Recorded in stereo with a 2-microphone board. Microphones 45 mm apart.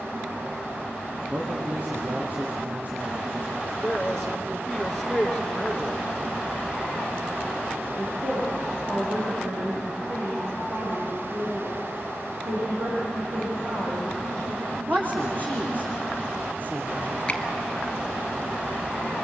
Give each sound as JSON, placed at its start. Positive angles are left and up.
{"t": 1.3, "sound": "a man speaking", "side_deg": -45, "distance_m": 4.5}
{"t": 3.8, "sound": "a man speaking", "side_deg": 10, "distance_m": 1.6}
{"t": 8.0, "sound": "a woman speaking", "side_deg": -45, "distance_m": 7.5}
{"t": 14.9, "sound": "a woman speaking", "side_deg": -40, "distance_m": 5.5}
{"t": 17.3, "sound": "a finger snap", "side_deg": 20, "distance_m": 1.7}